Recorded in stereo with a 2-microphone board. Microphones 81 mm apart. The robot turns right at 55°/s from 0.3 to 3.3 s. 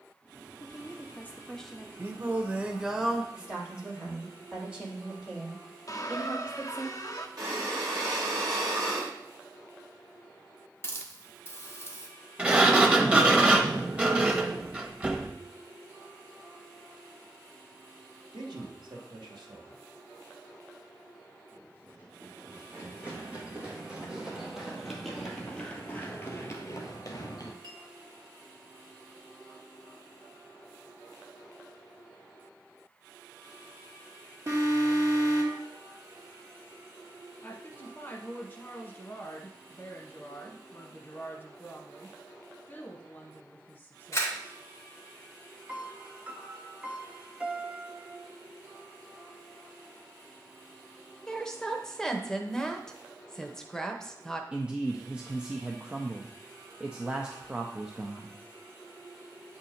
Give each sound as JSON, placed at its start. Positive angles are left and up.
{"t": 0.6, "sound": "a woman speaking", "azimuth_deg": 120, "distance_m": 0.9}
{"t": 2.0, "sound": "singing", "side_deg": -25, "distance_m": 0.7}
{"t": 3.3, "sound": "a woman speaking", "side_deg": -15, "distance_m": 3.5}
{"t": 5.9, "sound": "a squeak", "side_deg": 45, "distance_m": 0.6}
{"t": 7.4, "sound": "breathing", "side_deg": -60, "distance_m": 2.0}
{"t": 10.8, "sound": "a hiss", "side_deg": 30, "distance_m": 0.8}
{"t": 12.4, "sound": "a sliding door", "side_deg": -15, "distance_m": 0.7}
{"t": 18.3, "sound": "a man speaking", "side_deg": -70, "distance_m": 1.2}
{"t": 21.5, "sound": "running footsteps", "side_deg": -25, "distance_m": 3.5}
{"t": 27.6, "sound": "a clink", "side_deg": -80, "distance_m": 1.3}
{"t": 34.5, "sound": "an alarm", "side_deg": -40, "distance_m": 1.6}
{"t": 37.4, "sound": "a woman speaking", "side_deg": 25, "distance_m": 0.9}
{"t": 44.1, "sound": "a camera shutter", "side_deg": 35, "distance_m": 2.0}
{"t": 45.7, "sound": "a piano", "side_deg": -15, "distance_m": 0.5}
{"t": 51.3, "sound": "a woman speaking", "side_deg": 5, "distance_m": 0.7}
{"t": 54.5, "sound": "a man speaking", "side_deg": -15, "distance_m": 0.5}